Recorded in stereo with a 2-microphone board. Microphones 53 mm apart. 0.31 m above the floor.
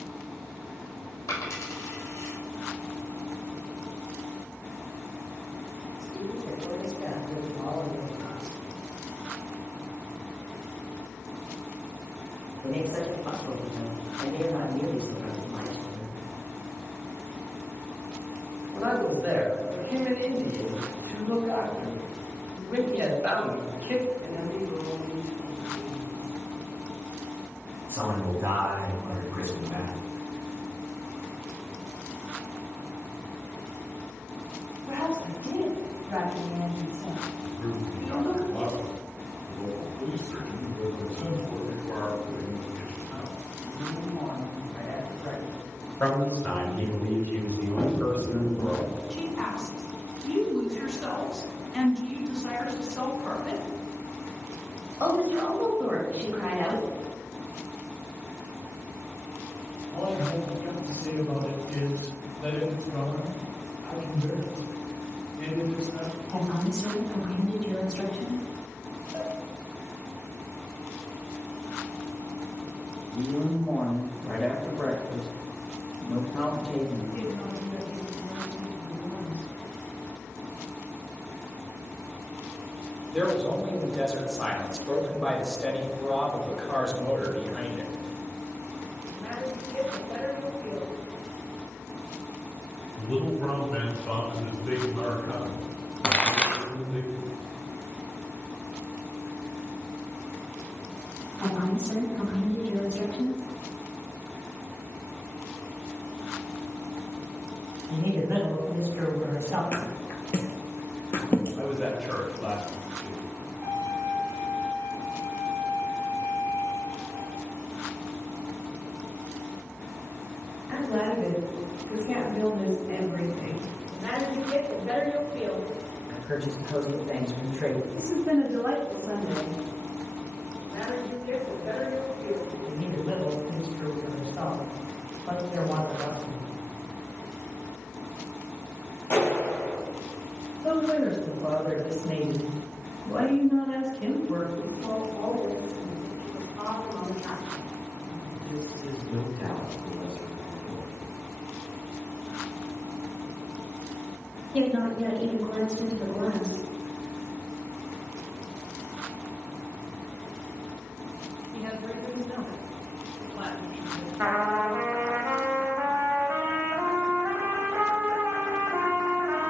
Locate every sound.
1.3 s a dropped coin: 70° left (ahead or behind), 1.3 m
6.0 s a man speaking: 10° left (ahead or behind), 1.3 m
12.6 s a man speaking: 20° right (ahead or behind), 1.3 m
18.7 s a man speaking: 35° right (ahead or behind), 1.1 m
24.2 s a woman speaking: 40° right (ahead or behind), 1.2 m
27.9 s a man speaking: 50° right (ahead or behind), 1.3 m
34.9 s a woman speaking: 50° right (ahead or behind), 1.8 m
37.4 s a man speaking: 20° left (ahead or behind), 1.5 m
43.6 s a man speaking: 55° left (ahead or behind), 1.6 m
46.0 s a man speaking: 40° left (ahead or behind), 1.3 m
47.8 s running footsteps: 30° left (ahead or behind), 1.7 m; by 48.9 s 55° left (ahead or behind), 1.1 m
49.1 s a woman speaking: 10° left (ahead or behind), 1.1 m
55.0 s a woman speaking: 35° right (ahead or behind), 1.3 m
59.9 s a man speaking: 25° left (ahead or behind), 1.7 m
66.3 s a woman speaking: 15° left (ahead or behind), 1.5 m
69.1 s a cowbell: 20° right (ahead or behind), 1.1 m
73.1 s a man speaking: 5° right (ahead or behind), 0.9 m
77.1 s a woman speaking: 45° left (ahead or behind), 1.9 m
83.1 s a man speaking: centre (ahead or behind), 0.9 m
89.1 s a woman speaking: 5° left (ahead or behind), 1.6 m
93.0 s a man speaking: 25° left (ahead or behind), 1.3 m
96.0 s a pop: 25° left (ahead or behind), 0.7 m
101.4 s a woman speaking: 35° left (ahead or behind), 1.8 m
107.9 s a man speaking: 55° right (ahead or behind), 2.0 m
109.7 s a thud: 40° left (ahead or behind), 0.6 m
111.5 s a man speaking: centre (ahead or behind), 1.1 m
113.6 s a violin: 55° right (ahead or behind), 1.8 m
120.7 s a woman speaking: 25° right (ahead or behind), 1.2 m
123.9 s a woman speaking: 5° left (ahead or behind), 1.6 m
126.1 s a man speaking: 20° right (ahead or behind), 1.5 m
127.9 s a woman speaking: 50° right (ahead or behind), 1.3 m
130.6 s a woman speaking: 35° left (ahead or behind), 1.3 m
132.6 s a man speaking: 25° right (ahead or behind), 1.5 m
139.1 s a clap: 35° left (ahead or behind), 1.7 m
140.6 s a woman speaking: 5° left (ahead or behind), 1.3 m
144.6 s a woman speaking: 25° right (ahead or behind), 1.3 m
148.3 s a man speaking: 35° right (ahead or behind), 1.8 m
154.5 s a woman speaking: 25° right (ahead or behind), 1.4 m
161.5 s a woman speaking: 25° right (ahead or behind), 0.9 m
164.2 s a trumpet: 50° right (ahead or behind), 0.6 m